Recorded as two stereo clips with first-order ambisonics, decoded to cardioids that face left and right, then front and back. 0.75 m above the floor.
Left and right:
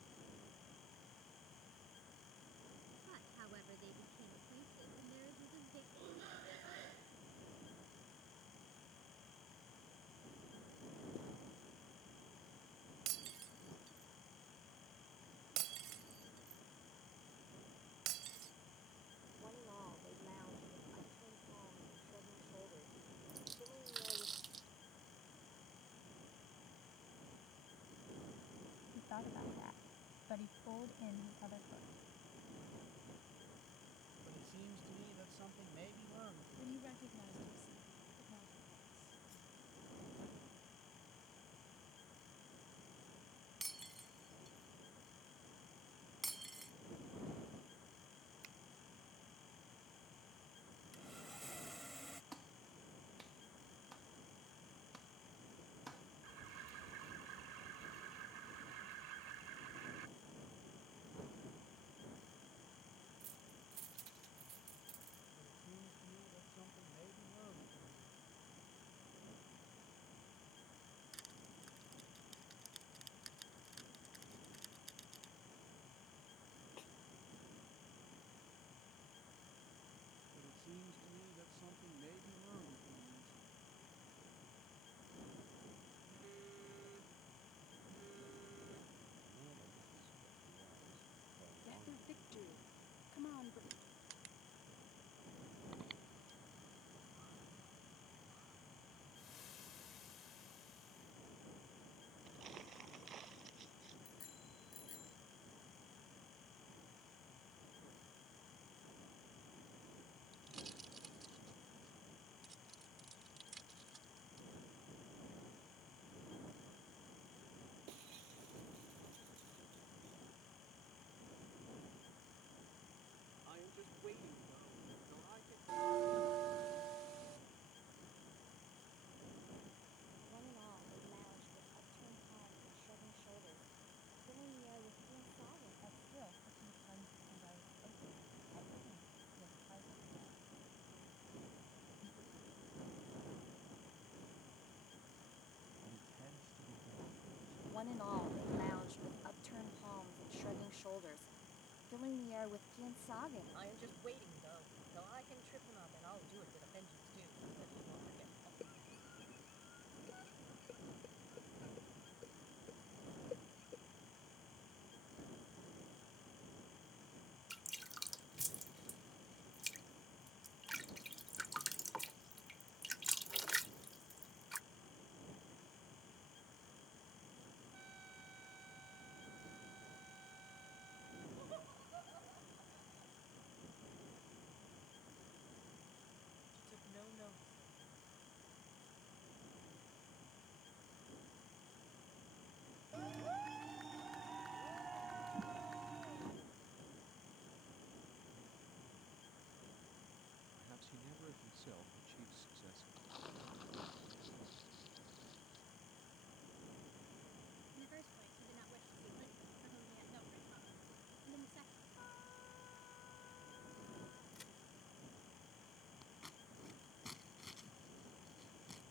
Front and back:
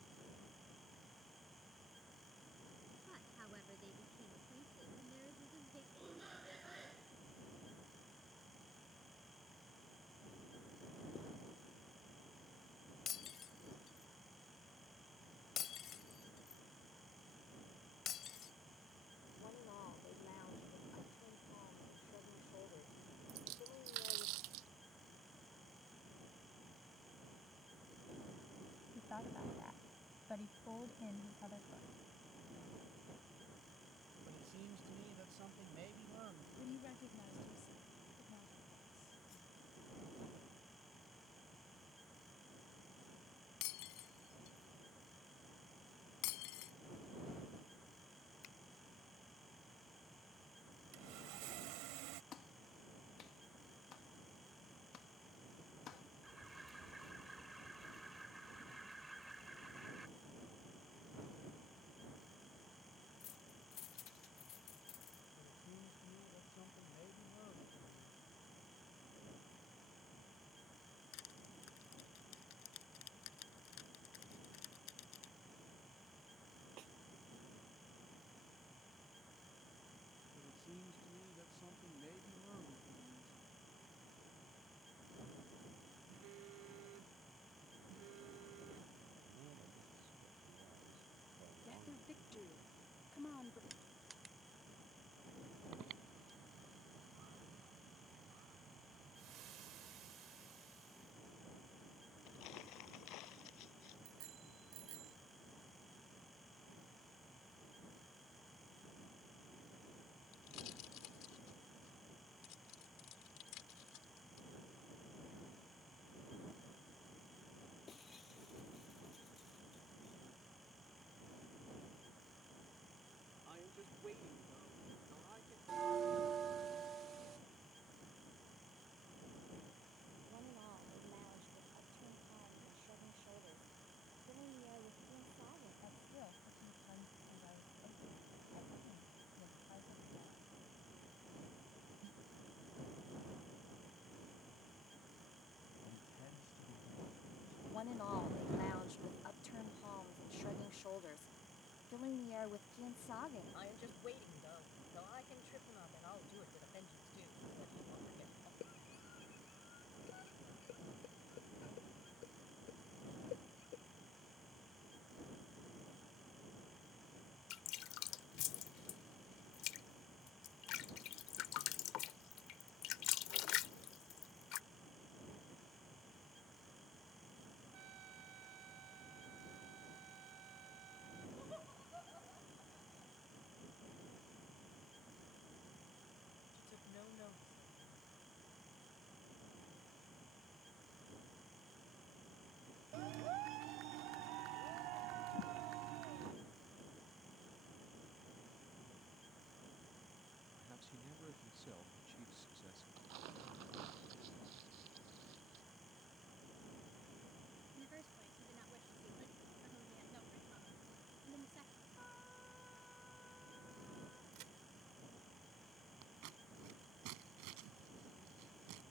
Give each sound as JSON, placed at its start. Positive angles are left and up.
{"t": 3.1, "sound": "a woman speaking", "azimuth_deg": -95}
{"t": 5.9, "sound": "a shout", "azimuth_deg": -100}
{"t": 11.2, "sound": "a zipper", "azimuth_deg": 65}
{"t": 13.1, "sound": "breaking glass", "azimuth_deg": -55}
{"t": 19.4, "sound": "a woman speaking", "azimuth_deg": 0}
{"t": 23.3, "sound": "a splash", "azimuth_deg": -160}
{"t": 28.9, "sound": "a woman speaking", "azimuth_deg": 80}
{"t": 34.2, "sound": "a man speaking", "azimuth_deg": -135}
{"t": 36.6, "sound": "a woman speaking", "azimuth_deg": 40}
{"t": 39.3, "sound": "a whoosh", "azimuth_deg": 50}
{"t": 43.6, "sound": "breaking glass", "azimuth_deg": -5}
{"t": 48.4, "sound": "a finger snap", "azimuth_deg": -45}
{"t": 50.9, "sound": "sawing", "azimuth_deg": 180}
{"t": 52.3, "sound": "a clap", "azimuth_deg": -10}
{"t": 56.2, "sound": "an alarm", "azimuth_deg": -95}
{"t": 63.2, "sound": "keys jangling", "azimuth_deg": -40}
{"t": 65.4, "sound": "a man speaking", "azimuth_deg": 35}
{"t": 71.1, "sound": "crushing", "azimuth_deg": -10}
{"t": 76.8, "sound": "a snare drum", "azimuth_deg": 135}
{"t": 80.3, "sound": "a man speaking", "azimuth_deg": -85}
{"t": 86.1, "sound": "a phone buzzing", "azimuth_deg": -150}
{"t": 89.2, "sound": "a man speaking", "azimuth_deg": -145}
{"t": 91.7, "sound": "a woman speaking", "azimuth_deg": 75}
{"t": 93.7, "sound": "crushing", "azimuth_deg": -105}
{"t": 95.7, "sound": "breathing", "azimuth_deg": -160}
{"t": 99.2, "sound": "frying", "azimuth_deg": 140}
{"t": 102.3, "sound": "crumpling", "azimuth_deg": -30}
{"t": 104.0, "sound": "a bicycle bell", "azimuth_deg": 150}
{"t": 110.3, "sound": "a pop", "azimuth_deg": -20}
{"t": 117.9, "sound": "breaking glass", "azimuth_deg": -70}
{"t": 123.5, "sound": "a woman speaking", "azimuth_deg": -110}
{"t": 125.7, "sound": "a bell", "azimuth_deg": -120}
{"t": 130.3, "sound": "a woman speaking", "azimuth_deg": -145}
{"t": 135.8, "sound": "a woman speaking", "azimuth_deg": -5}
{"t": 142.0, "sound": "a snare drum", "azimuth_deg": 150}
{"t": 145.8, "sound": "a man speaking", "azimuth_deg": -25}
{"t": 147.7, "sound": "a woman speaking", "azimuth_deg": 40}
{"t": 153.5, "sound": "a woman speaking", "azimuth_deg": -35}
{"t": 158.6, "sound": "a scream", "azimuth_deg": 25}
{"t": 167.5, "sound": "dripping", "azimuth_deg": 0}
{"t": 177.7, "sound": "a trumpet", "azimuth_deg": -150}
{"t": 181.4, "sound": "laughter", "azimuth_deg": -85}
{"t": 186.5, "sound": "a woman speaking", "azimuth_deg": 20}
{"t": 192.9, "sound": "a clap", "azimuth_deg": -165}
{"t": 195.3, "sound": "a thud", "azimuth_deg": -10}
{"t": 200.6, "sound": "a man speaking", "azimuth_deg": -100}
{"t": 203.0, "sound": "crumpling", "azimuth_deg": 155}
{"t": 207.7, "sound": "a woman speaking", "azimuth_deg": -115}
{"t": 212.0, "sound": "a trumpet", "azimuth_deg": 85}
{"t": 214.3, "sound": "a crack", "azimuth_deg": 160}
{"t": 216.0, "sound": "scissors", "azimuth_deg": 170}